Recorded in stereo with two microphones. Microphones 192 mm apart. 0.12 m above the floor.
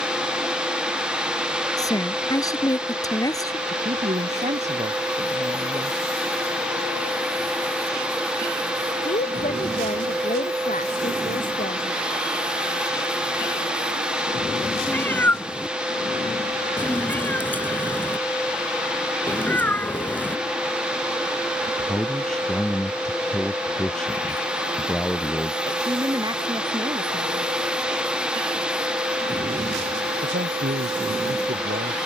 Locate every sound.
1.8 s a woman speaking: 20° left (ahead or behind)
3.7 s a man speaking: 35° right (ahead or behind)
9.1 s a woman speaking: 45° left (ahead or behind)
14.9 s a cat meowing: 10° left (ahead or behind)
21.7 s a man speaking: 5° left (ahead or behind)
25.6 s a woman speaking: 20° right (ahead or behind)
30.2 s a man speaking: 70° right (ahead or behind)